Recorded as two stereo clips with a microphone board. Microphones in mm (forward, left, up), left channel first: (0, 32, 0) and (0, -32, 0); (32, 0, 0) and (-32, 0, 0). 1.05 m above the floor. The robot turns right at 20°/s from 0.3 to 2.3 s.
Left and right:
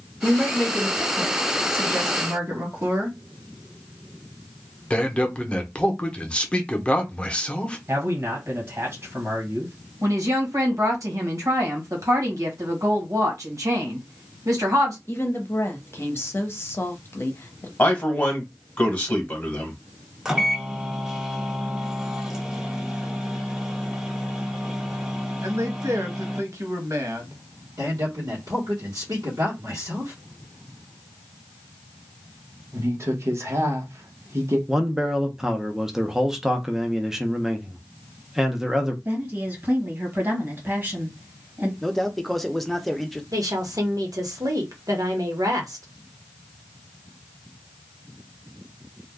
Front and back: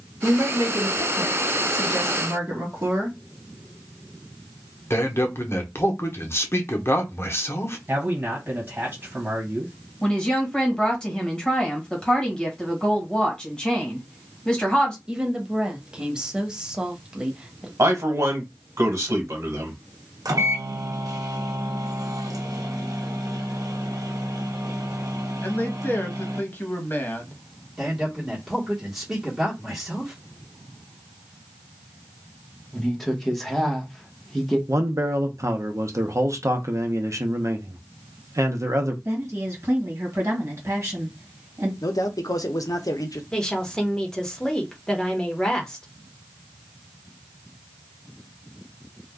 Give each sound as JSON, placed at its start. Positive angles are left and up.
{"t": 0.2, "sound": "a woman speaking", "azimuth_deg": -170, "distance_m": 1.1}
{"t": 4.9, "sound": "a man speaking", "azimuth_deg": 20, "distance_m": 0.8}
{"t": 7.9, "sound": "a man speaking", "azimuth_deg": -130, "distance_m": 1.7}
{"t": 10.0, "sound": "a woman speaking", "azimuth_deg": -70, "distance_m": 1.5}
{"t": 15.1, "sound": "a woman speaking", "azimuth_deg": 110, "distance_m": 0.9}
{"t": 17.8, "sound": "a man speaking", "azimuth_deg": 150, "distance_m": 1.1}
{"t": 20.2, "sound": "a microwave", "azimuth_deg": -170, "distance_m": 0.8}
{"t": 25.4, "sound": "a man speaking", "azimuth_deg": -55, "distance_m": 1.0}
{"t": 27.8, "sound": "a man speaking", "azimuth_deg": -90, "distance_m": 1.2}
{"t": 32.7, "sound": "a woman speaking", "azimuth_deg": -85, "distance_m": 1.0}
{"t": 34.7, "sound": "a man speaking", "azimuth_deg": -170, "distance_m": 0.6}
{"t": 39.0, "sound": "a woman speaking", "azimuth_deg": -135, "distance_m": 1.7}
{"t": 41.8, "sound": "a man speaking", "azimuth_deg": 0, "distance_m": 0.6}
{"t": 43.3, "sound": "a woman speaking", "azimuth_deg": -75, "distance_m": 1.1}